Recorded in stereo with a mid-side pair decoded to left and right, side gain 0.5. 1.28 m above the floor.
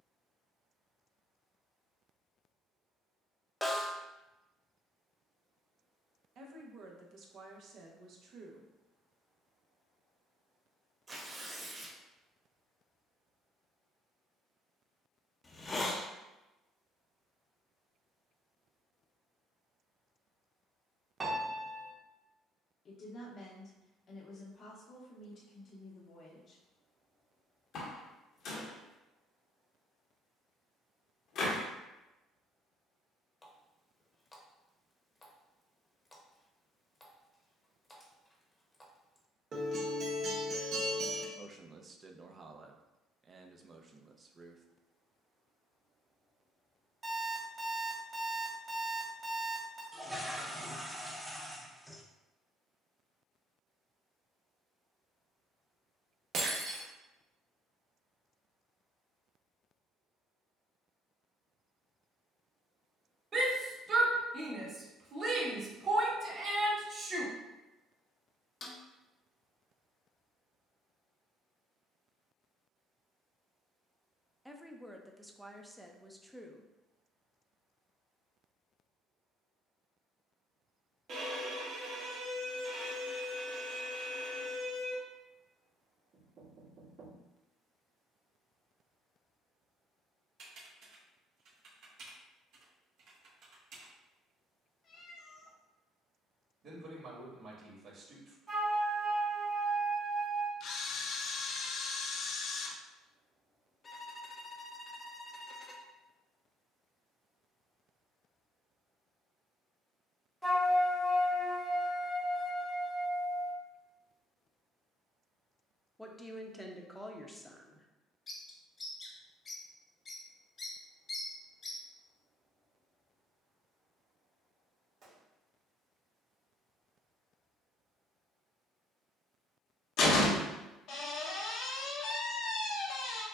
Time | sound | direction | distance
3.6 | a snare drum | 10° left | 0.8 m
6.3 | a woman speaking | 65° right | 0.9 m
11.1 | tearing paper | 20° right | 1.2 m
15.4 | a hiss | 30° left | 0.7 m
21.2 | a piano | 25° right | 1.1 m
22.9 | a woman speaking | 55° left | 0.9 m
27.7 | a door slam | 65° left | 1.1 m
33.4 | a running tap | 20° left | 1.0 m
39.5 | a guitar | 55° right | 1.0 m
41.4 | a man speaking | 35° right | 0.6 m
47.0 | an alarm clock | 30° right | 1.5 m
49.9 | a toilet flushing | 5° right | 0.8 m
56.3 | breaking glass | 55° right | 1.1 m
63.3 | a shout | 45° right | 1.4 m
68.6 | a snare drum | 50° left | 0.9 m
74.5 | a woman speaking | straight ahead | 0.6 m
81.1 | a violin | 60° right | 1.2 m
86.1 | knocking | 60° right | 1.8 m
90.4 | typing on a keyboard | 70° right | 1.4 m
94.8 | a cat meowing | 65° left | 1.4 m
96.6 | a man speaking | 45° right | 1.9 m
98.5 | a flute | 40° right | 2.0 m
100.6 | a camera shutter | 60° left | 0.5 m
103.8 | a violin | 35° left | 0.6 m
110.4 | a flute | 5° right | 0.9 m
116.0 | a woman speaking | 5° left | 0.8 m
118.3 | a bird | 35° left | 1.1 m
125.0 | a gunshot | 60° right | 1.9 m
130.0 | a door slam | 70° left | 0.9 m